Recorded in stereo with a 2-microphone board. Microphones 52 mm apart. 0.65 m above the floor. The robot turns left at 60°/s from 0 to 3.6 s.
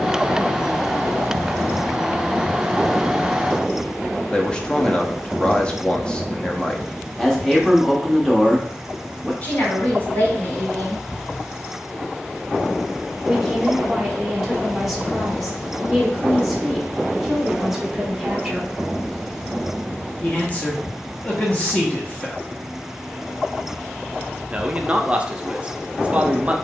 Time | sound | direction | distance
4.3 | a man speaking | 15° left (ahead or behind) | 0.5 m
7.2 | a man speaking | 10° left (ahead or behind) | 1.0 m
9.4 | a woman speaking | 30° left (ahead or behind) | 2.5 m
13.3 | a woman speaking | 5° right (ahead or behind) | 1.3 m
20.2 | a man speaking | 30° left (ahead or behind) | 0.8 m
24.5 | a man speaking | 25° right (ahead or behind) | 0.5 m